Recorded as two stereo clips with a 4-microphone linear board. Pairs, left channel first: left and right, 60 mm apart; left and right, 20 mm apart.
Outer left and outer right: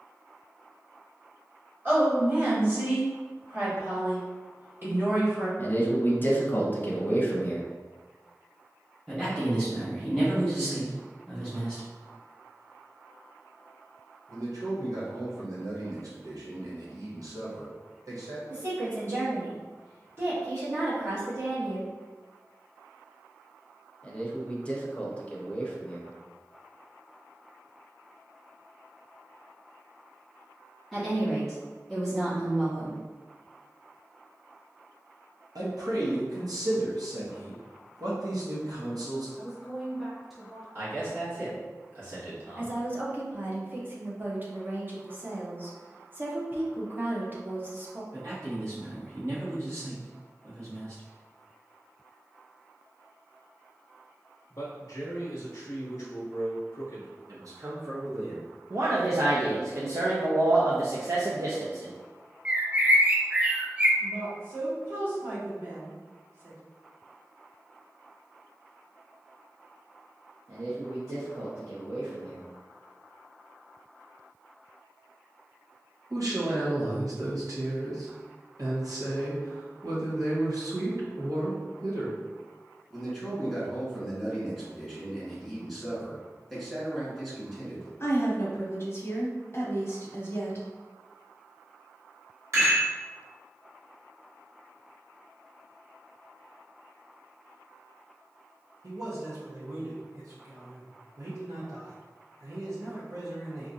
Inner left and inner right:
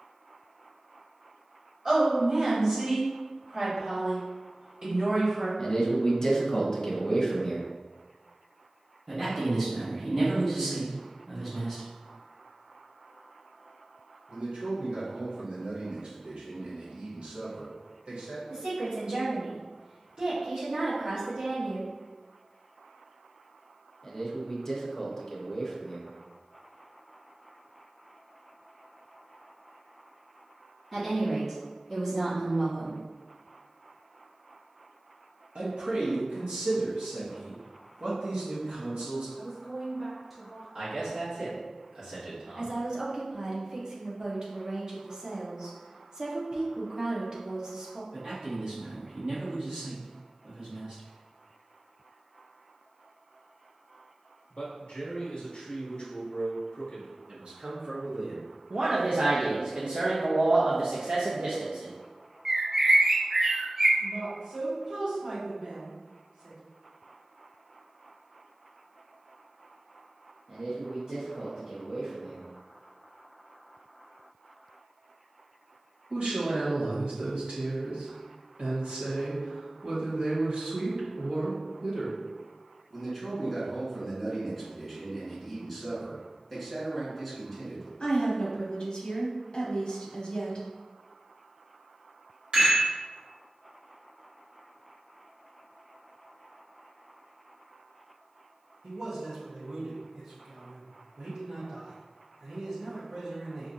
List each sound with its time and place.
1.9 s a woman speaking: 35° right (ahead or behind), 1.8 m
5.6 s a man speaking: 30° left (ahead or behind), 0.8 m
9.1 s a man speaking: 15° right (ahead or behind), 1.6 m
14.3 s a man speaking: 70° right (ahead or behind), 1.2 m
18.5 s a woman speaking: 40° right (ahead or behind), 1.7 m
24.0 s a man speaking: 20° left (ahead or behind), 0.7 m
30.9 s a woman speaking: 10° right (ahead or behind), 2.0 m
35.5 s a man speaking: 80° right, 0.9 m
39.4 s a woman speaking: 5° right (ahead or behind), 1.0 m
40.8 s a man speaking: 45° right (ahead or behind), 1.8 m
42.6 s a woman speaking: 35° right (ahead or behind), 0.9 m
48.1 s a man speaking: 50° right (ahead or behind), 1.6 m
54.5 s a man speaking: 70° left (ahead or behind), 0.8 m
57.3 s a man speaking: 65° right (ahead or behind), 1.0 m
58.7 s a man speaking: 50° right (ahead or behind), 0.6 m
62.5 s a bird: 25° right (ahead or behind), 0.5 m
64.0 s a woman speaking: 40° right (ahead or behind), 1.6 m
70.5 s a man speaking: 50° right (ahead or behind), 1.0 m
76.1 s a woman speaking: 70° right (ahead or behind), 1.3 m
82.9 s a man speaking: 5° right (ahead or behind), 1.6 m
88.0 s a woman speaking: 45° left (ahead or behind), 0.9 m
92.5 s a rattle: 50° right (ahead or behind), 1.7 m
98.8 s a man speaking: 55° right (ahead or behind), 0.7 m